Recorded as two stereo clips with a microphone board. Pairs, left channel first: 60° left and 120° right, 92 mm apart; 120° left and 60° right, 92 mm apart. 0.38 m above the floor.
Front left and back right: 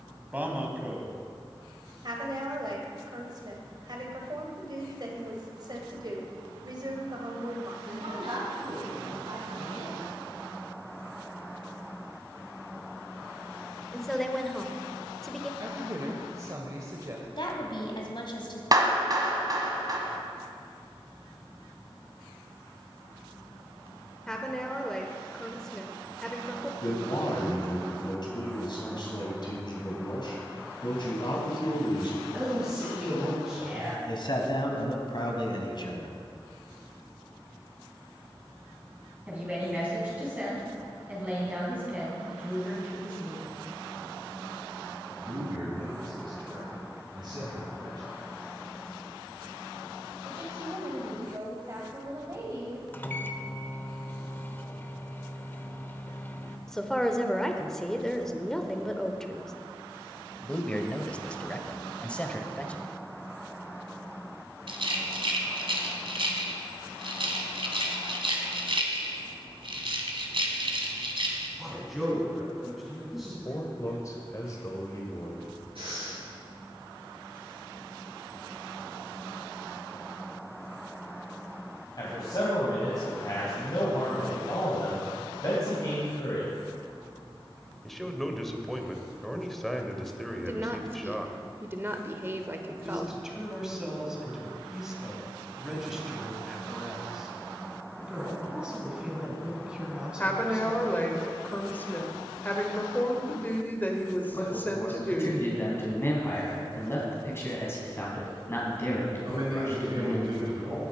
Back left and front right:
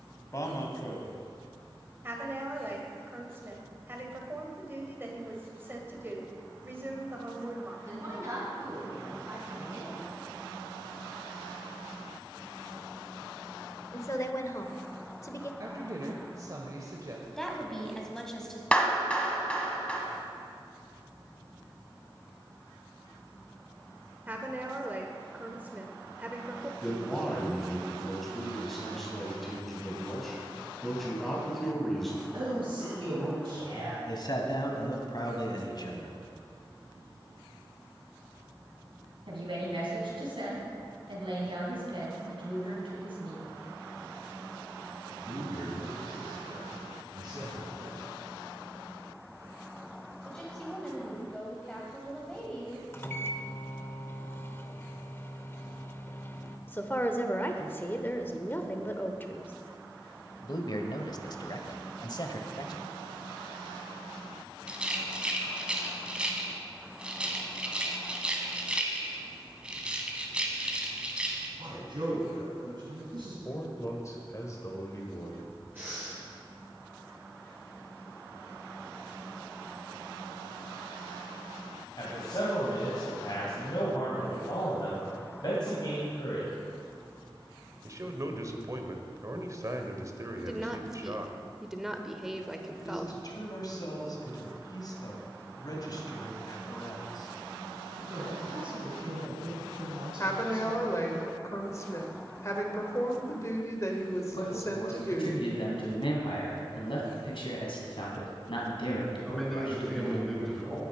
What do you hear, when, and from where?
0.3 s a man speaking: 170° left, 2.0 m
2.0 s a woman speaking: 115° right, 2 m
7.8 s a woman speaking: 115° right, 4.5 m
13.9 s a woman speaking: 145° left, 1.1 m
15.6 s a woman speaking: 85° right, 1.4 m
17.4 s a woman speaking: 35° left, 2 m
18.7 s a clap: 165° right, 1.9 m
24.3 s a woman speaking: 15° right, 1.0 m
26.8 s a man speaking: 30° left, 3 m
32.3 s a man speaking: 50° right, 5 m
34.1 s a man speaking: 85° left, 2 m
39.3 s a woman speaking: 50° right, 3.5 m
45.2 s a man speaking: 95° right, 3 m
50.2 s a woman speaking: 160° right, 1.6 m
52.9 s a microwave: 95° left, 0.8 m
56.7 s a woman speaking: 135° left, 1.0 m
60.4 s a man speaking: 135° left, 1.3 m
64.7 s a rattle: 135° right, 1.7 m
71.6 s a man speaking: 30° right, 3 m
73.5 s a man speaking: 85° left, 1.5 m
75.8 s breathing: 125° right, 6 m
82.0 s a man speaking: 95° left, 2.5 m
87.8 s a man speaking: 25° right, 1.3 m
90.4 s a woman speaking: 135° right, 1.0 m
92.8 s a man speaking: 155° left, 3 m
98.0 s a woman speaking: 40° right, 3 m
100.2 s a woman speaking: 110° left, 1.6 m
104.3 s a man speaking: 120° left, 2.5 m
109.2 s a man speaking: 150° right, 5.5 m